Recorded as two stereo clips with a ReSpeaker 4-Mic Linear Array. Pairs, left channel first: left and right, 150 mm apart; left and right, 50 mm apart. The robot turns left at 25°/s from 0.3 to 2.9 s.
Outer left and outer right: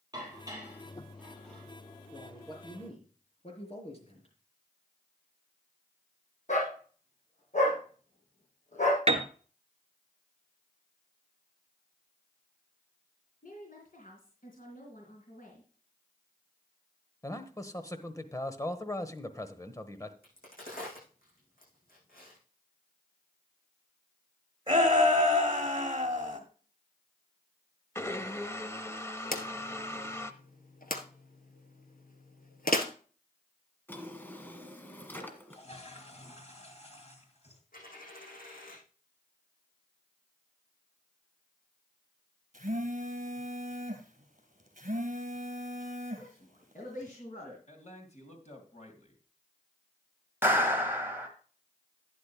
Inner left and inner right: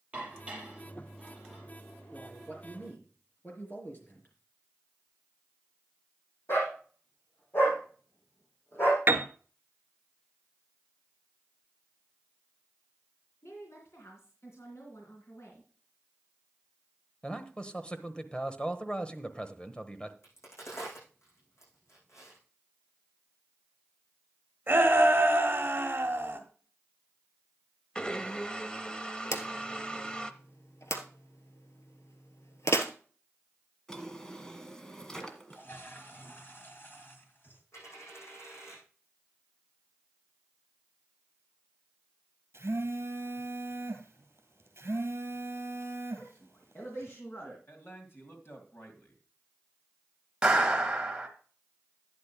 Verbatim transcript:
Why, what do you mean? What you've always meant. Mary left the house and saw no one on her way. An act was subsequently passed authorizing the President of the United... Elevation rudder. At length he looked up brightly.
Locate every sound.
0.1 s dishes clattering: 25° right (ahead or behind), 5.5 m; by 1.6 s 5° left (ahead or behind), 5.5 m
2.1 s a man speaking: 20° left (ahead or behind), 4.5 m; by 4.3 s 40° left (ahead or behind), 4.5 m
6.5 s a dog barking: 55° left (ahead or behind), 5.5 m
9.1 s a piano: 45° right (ahead or behind), 1.0 m
13.4 s a woman speaking: 70° left (ahead or behind), 3 m
17.2 s a man speaking: 20° left (ahead or behind), 1.1 m
20.2 s a crack: 75° left (ahead or behind), 8.5 m
24.7 s a shout: 35° right (ahead or behind), 1.6 m
27.9 s a blender: 20° left (ahead or behind), 0.8 m
29.3 s a drawer: 75° left (ahead or behind), 1.5 m
33.9 s a drawer: 15° left (ahead or behind), 1.5 m
35.5 s a toilet flushing: 45° left (ahead or behind), 2 m
37.7 s a dropped coin: 70° left (ahead or behind), 6.5 m
42.5 s a phone buzzing: 60° right (ahead or behind), 2 m
46.2 s a man speaking: 65° left (ahead or behind), 3.5 m
47.7 s a man speaking: 50° left (ahead or behind), 2.5 m
50.4 s a clap: 15° right (ahead or behind), 1.8 m